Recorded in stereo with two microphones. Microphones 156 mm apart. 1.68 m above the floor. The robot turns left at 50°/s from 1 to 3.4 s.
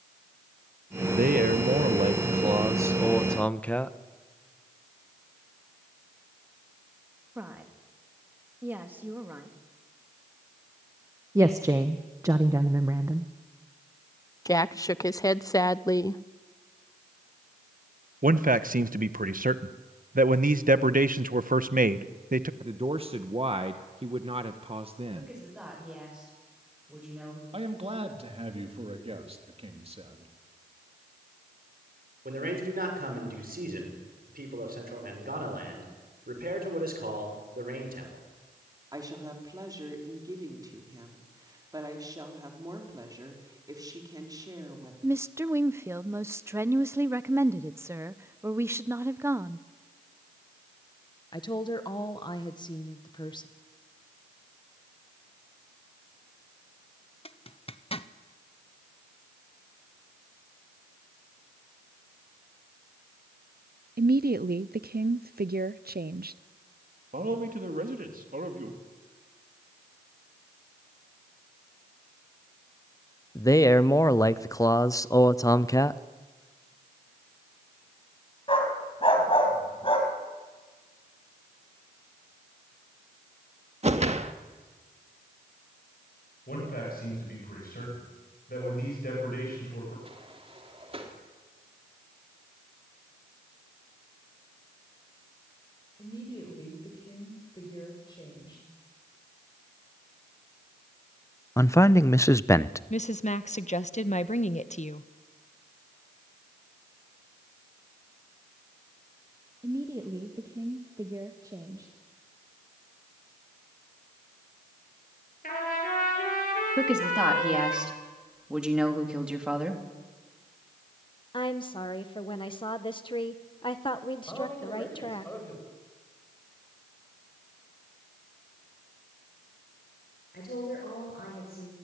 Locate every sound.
1.1 s a man speaking: 75° right, 1.1 m; by 4.0 s 170° left, 1.1 m
7.3 s a woman speaking: 10° right (ahead or behind), 3 m
11.3 s a woman speaking: 20° right (ahead or behind), 1.1 m
14.4 s a woman speaking: 20° left (ahead or behind), 0.7 m
18.2 s a man speaking: 60° right (ahead or behind), 1.1 m
22.6 s a man speaking: 40° right (ahead or behind), 1.2 m
25.1 s a woman speaking: 10° right (ahead or behind), 8 m
27.5 s a man speaking: 40° right (ahead or behind), 3 m
32.2 s a man speaking: 70° right (ahead or behind), 6.5 m
38.9 s a woman speaking: 25° right (ahead or behind), 5 m
45.0 s a woman speaking: 15° right (ahead or behind), 0.9 m
51.3 s a woman speaking: 30° left (ahead or behind), 1.7 m
57.2 s a zipper: 40° left (ahead or behind), 0.9 m
64.0 s a woman speaking: 80° right, 0.7 m
67.1 s a man speaking: 65° right (ahead or behind), 3 m
73.3 s a man speaking: 20° left (ahead or behind), 0.7 m
78.5 s a dog barking: 35° left (ahead or behind), 4.5 m
83.8 s a whoosh: 45° right (ahead or behind), 1.4 m
86.5 s a man speaking: 70° left (ahead or behind), 10 m
90.0 s a sliding door: 35° right (ahead or behind), 3 m
96.0 s a woman speaking: 25° left (ahead or behind), 7.5 m
101.6 s a man speaking: 20° left (ahead or behind), 0.6 m
102.9 s a woman speaking: 50° left (ahead or behind), 1.1 m
109.6 s a woman speaking: 20° right (ahead or behind), 2 m
115.4 s a trumpet: 60° left (ahead or behind), 8.5 m
116.8 s a woman speaking: 5° right (ahead or behind), 3.5 m
121.3 s a woman speaking: 30° left (ahead or behind), 1.5 m
124.3 s a man speaking: 15° left (ahead or behind), 8 m
130.3 s a woman speaking: 85° left, 7 m